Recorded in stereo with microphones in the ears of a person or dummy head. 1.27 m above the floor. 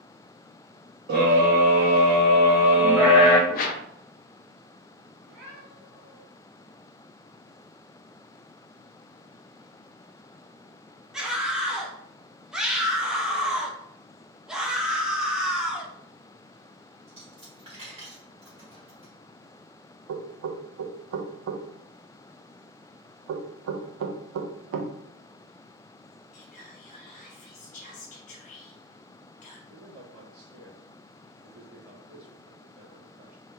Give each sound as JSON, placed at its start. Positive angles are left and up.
{"t": 1.1, "sound": "a scream", "side_deg": -60, "distance_m": 1.6}
{"t": 3.5, "sound": "a whoosh", "side_deg": 45, "distance_m": 0.5}
{"t": 5.2, "sound": "a cat meowing", "side_deg": -65, "distance_m": 1.5}
{"t": 11.1, "sound": "a scream", "side_deg": -5, "distance_m": 0.6}
{"t": 17.1, "sound": "a dropped coin", "side_deg": -35, "distance_m": 1.5}
{"t": 20.1, "sound": "knocking", "side_deg": -70, "distance_m": 0.5}
{"t": 26.3, "sound": "whispering", "side_deg": 30, "distance_m": 1.0}
{"t": 29.7, "sound": "a man speaking", "side_deg": -25, "distance_m": 1.2}